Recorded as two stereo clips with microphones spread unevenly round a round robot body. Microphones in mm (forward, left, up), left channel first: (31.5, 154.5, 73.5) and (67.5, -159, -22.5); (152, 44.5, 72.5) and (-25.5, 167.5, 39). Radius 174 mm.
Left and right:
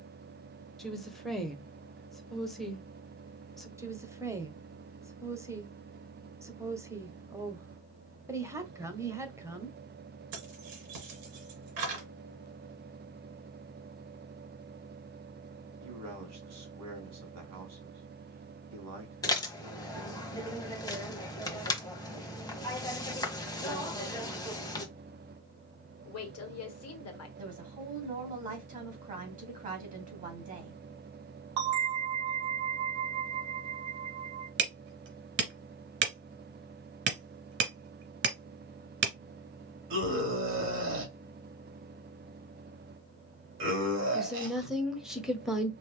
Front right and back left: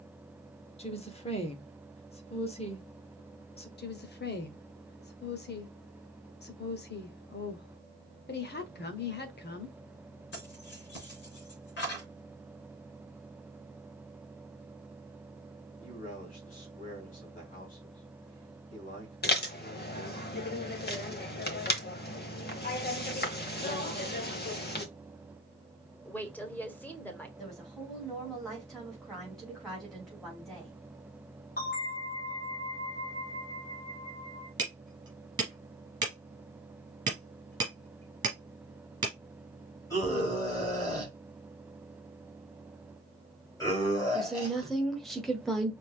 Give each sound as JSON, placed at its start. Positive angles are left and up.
{"t": 0.8, "sound": "a woman speaking", "azimuth_deg": -55, "distance_m": 1.2}
{"t": 3.8, "sound": "a woman speaking", "azimuth_deg": -35, "distance_m": 1.2}
{"t": 10.3, "sound": "keys jangling", "azimuth_deg": -90, "distance_m": 2.5}
{"t": 15.8, "sound": "a man speaking", "azimuth_deg": -100, "distance_m": 2.5}
{"t": 19.2, "sound": "dishes clattering", "azimuth_deg": 10, "distance_m": 1.5}
{"t": 26.0, "sound": "a woman speaking", "azimuth_deg": 55, "distance_m": 2.0}
{"t": 27.4, "sound": "a woman speaking", "azimuth_deg": -130, "distance_m": 2.5}
{"t": 31.6, "sound": "a bell", "azimuth_deg": -95, "distance_m": 1.5}
{"t": 34.6, "sound": "hammering", "azimuth_deg": -140, "distance_m": 1.6}
{"t": 39.9, "sound": "a scream", "azimuth_deg": -115, "distance_m": 3.0}
{"t": 44.1, "sound": "a woman speaking", "azimuth_deg": -140, "distance_m": 1.0}